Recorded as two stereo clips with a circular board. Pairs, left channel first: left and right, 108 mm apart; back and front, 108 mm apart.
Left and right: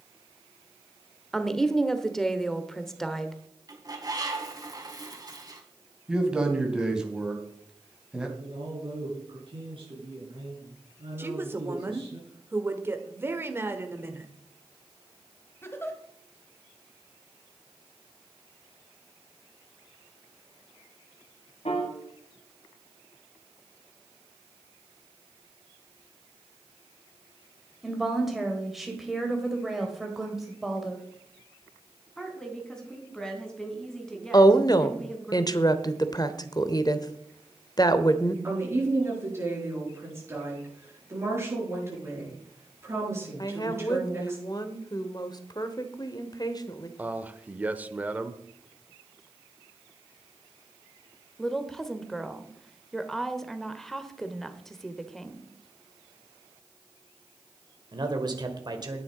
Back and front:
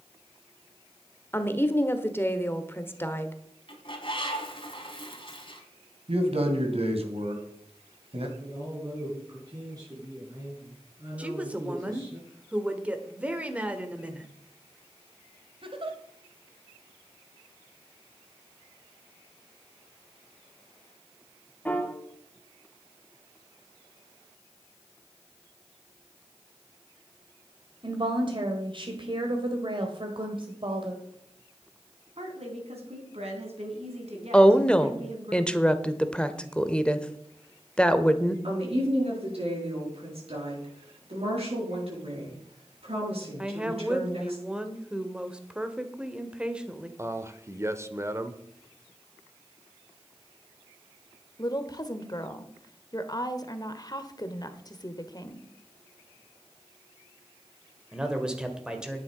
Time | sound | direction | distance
1.3 | a woman speaking | 170° left | 1.1 m
3.7 | a bird | 145° right | 2 m
6.1 | a man speaking | 10° right | 2.5 m
8.4 | a man speaking | 55° right | 4.5 m
11.2 | a woman speaking | 60° right | 1.4 m
15.6 | a giggle | 25° left | 1.5 m
21.6 | a piano | 105° left | 1.8 m
27.8 | a woman speaking | straight ahead | 2.0 m
32.2 | a woman speaking | 5° left | 3 m
34.3 | a woman speaking | 105° left | 1.0 m
38.4 | a woman speaking | 25° right | 7 m
43.4 | a woman speaking | 75° left | 1.2 m
47.0 | a man speaking | 30° right | 0.9 m
51.4 | a woman speaking | 175° left | 1.1 m
57.9 | a man speaking | 80° right | 1.7 m